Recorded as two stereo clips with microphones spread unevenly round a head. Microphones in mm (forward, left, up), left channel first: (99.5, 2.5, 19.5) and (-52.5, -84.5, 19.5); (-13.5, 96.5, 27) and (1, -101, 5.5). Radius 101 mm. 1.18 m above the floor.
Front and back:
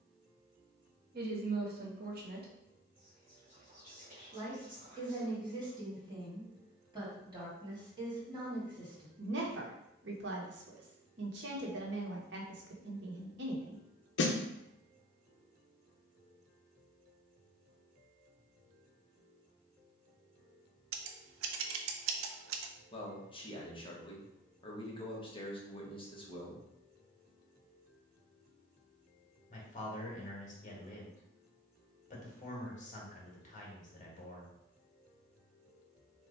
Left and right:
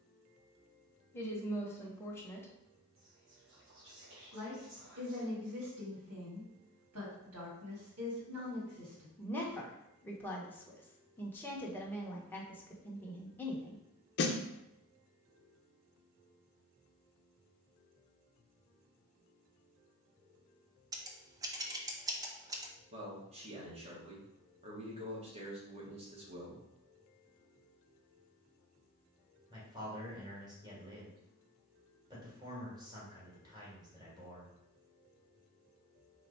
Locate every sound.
1.1 s a woman speaking: 175° left, 1.2 m
3.0 s whispering: 105° right, 1.5 m
4.3 s a woman speaking: 85° right, 2.5 m
9.2 s a woman speaking: 175° left, 0.9 m
14.2 s a snare drum: 55° left, 0.6 m
20.9 s scissors: 160° right, 0.5 m
22.9 s a man speaking: 30° right, 1.6 m
29.5 s a man speaking: 15° right, 2 m